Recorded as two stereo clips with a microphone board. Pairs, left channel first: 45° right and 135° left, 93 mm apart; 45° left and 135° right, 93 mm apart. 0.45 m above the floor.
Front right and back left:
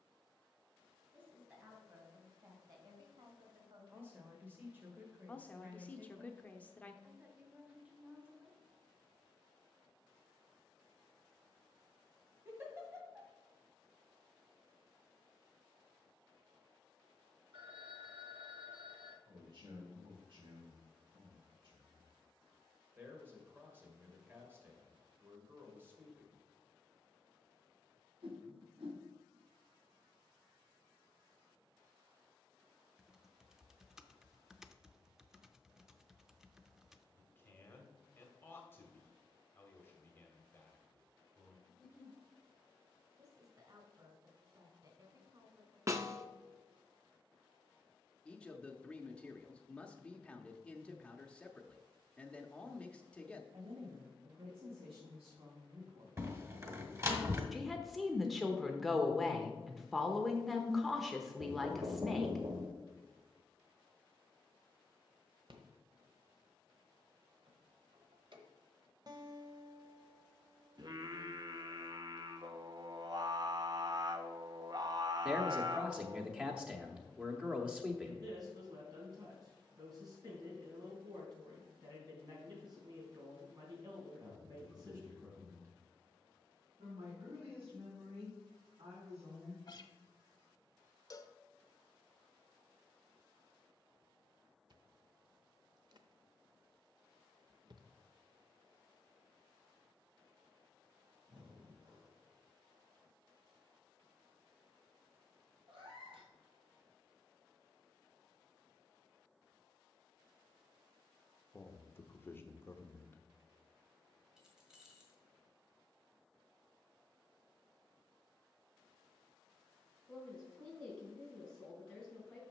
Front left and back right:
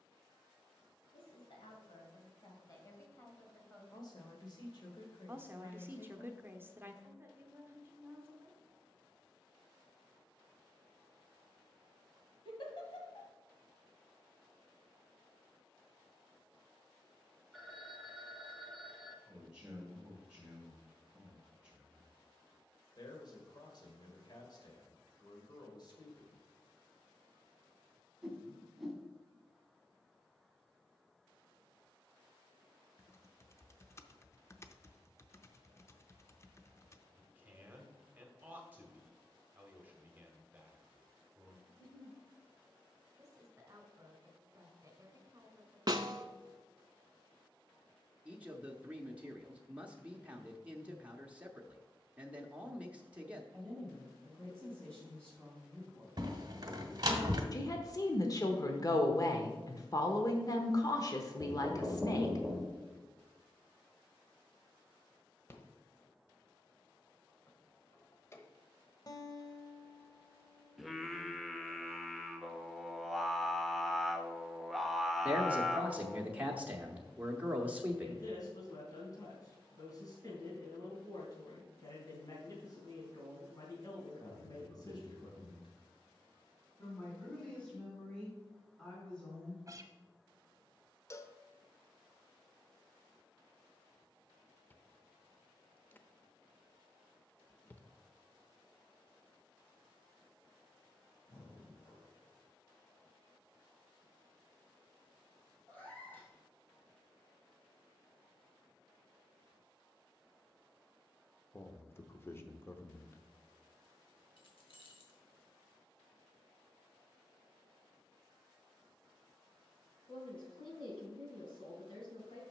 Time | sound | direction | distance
1.1 | a woman speaking | 55° left | 3 m
3.9 | a woman speaking | 70° left | 1.4 m
5.3 | a woman speaking | 100° right | 0.7 m
7.0 | a woman speaking | 165° right | 1.2 m
12.4 | a giggle | 75° left | 1.6 m
17.5 | a phone ringing | 135° left | 1.7 m
19.3 | a man speaking | 145° left | 2 m
23.0 | a man speaking | 70° left | 1.9 m
28.2 | a whoosh | 140° left | 1.4 m
33.0 | typing on a keyboard | 55° left | 0.5 m
37.2 | a man speaking | 80° right | 1.2 m
41.7 | a giggle | 45° left | 1.0 m
43.2 | a woman speaking | 175° left | 1.8 m
45.9 | a snare drum | 175° right | 0.6 m
48.2 | a man speaking | 95° right | 0.7 m
53.5 | a woman speaking | 110° left | 3 m
56.2 | a door slam | 170° right | 1.2 m
57.5 | a woman speaking | 45° left | 0.9 m
61.4 | knocking | 145° left | 1.3 m
65.5 | a rattle | 105° left | 0.9 m
69.1 | a guitar | 90° left | 0.8 m
70.8 | singing | 135° left | 0.7 m
75.2 | a man speaking | 165° right | 0.9 m
78.0 | a man speaking | 95° left | 3.5 m
84.2 | a man speaking | 70° left | 3 m
86.8 | a woman speaking | 120° left | 3 m
89.7 | a guitar | 80° right | 0.9 m
91.1 | a cowbell | 5° right | 0.6 m
94.7 | chewing | 110° left | 0.5 m
101.3 | breathing | 110° left | 2.5 m
105.7 | a cat meowing | 115° left | 1.9 m
111.5 | a man speaking | straight ahead | 0.8 m
114.4 | keys jangling | 50° left | 1.7 m
120.1 | a woman speaking | 35° left | 3.5 m